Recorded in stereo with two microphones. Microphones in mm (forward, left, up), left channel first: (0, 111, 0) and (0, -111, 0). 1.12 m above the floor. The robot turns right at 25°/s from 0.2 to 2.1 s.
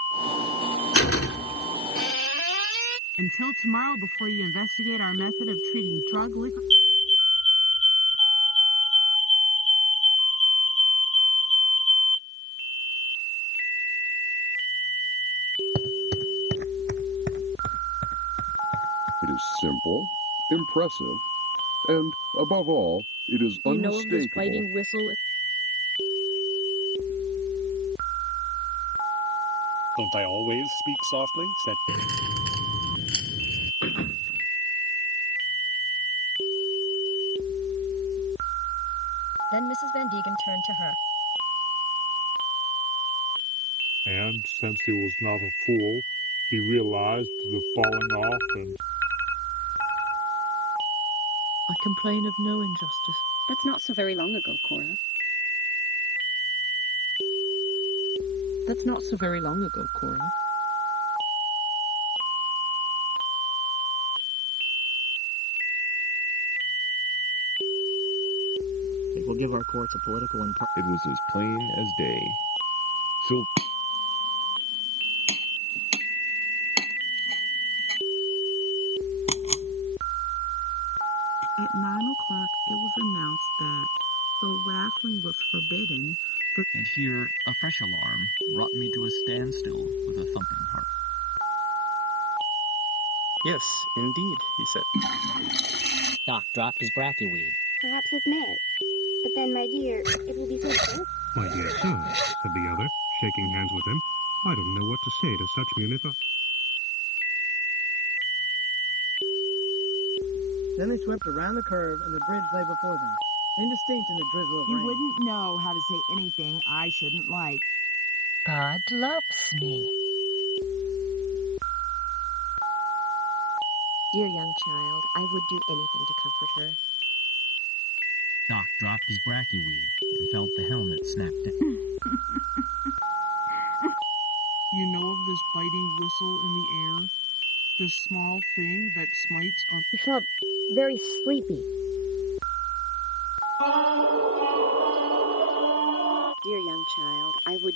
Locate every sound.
0.9 s a door slam: 80° left; by 3.0 s 70° left (ahead or behind)
3.2 s a woman speaking: 80° right
6.7 s a fire alarm: 35° left (ahead or behind)
15.8 s footsteps: 45° right (ahead or behind); by 19.1 s 60° right (ahead or behind)
19.2 s a man speaking: 50° right (ahead or behind)
23.6 s a woman speaking: 55° right (ahead or behind)
30.0 s a man speaking: 30° right (ahead or behind)
31.9 s keys jangling: 80° left
33.8 s a thud: 70° left (ahead or behind)
39.5 s a woman speaking: 80° left
44.1 s a man speaking: 40° right (ahead or behind)
47.8 s an alarm: 80° right
51.7 s a woman speaking: 65° right (ahead or behind)
53.5 s a woman speaking: 50° left (ahead or behind)
58.7 s a woman speaking: 50° left (ahead or behind)
69.2 s a man speaking: 35° right (ahead or behind)
70.8 s a man speaking: 45° left (ahead or behind)
73.6 s chopping: 25° right (ahead or behind)
79.3 s a camera shutter: 30° left (ahead or behind)
81.6 s a woman speaking: 85° left
86.7 s a man speaking: 75° left (ahead or behind)
93.4 s a man speaking: 60° right (ahead or behind)
94.9 s a toilet flushing: 50° right (ahead or behind)
96.3 s a man speaking: 25° right (ahead or behind)
97.8 s a woman speaking: 40° left (ahead or behind)
100.0 s a zipper: 50° right (ahead or behind)
101.3 s a man speaking: 55° right (ahead or behind)
110.8 s a man speaking: 80° right
114.7 s a woman speaking: 15° left (ahead or behind)
118.5 s a woman speaking: 5° left (ahead or behind)
124.1 s a woman speaking: 85° right
128.5 s a man speaking: 85° left
131.6 s a giggle: 5° left (ahead or behind)
134.7 s a woman speaking: 50° left (ahead or behind)
139.9 s a woman speaking: 5° right (ahead or behind)
143.6 s a scream: 75° right (ahead or behind)
146.4 s a woman speaking: 60° right (ahead or behind)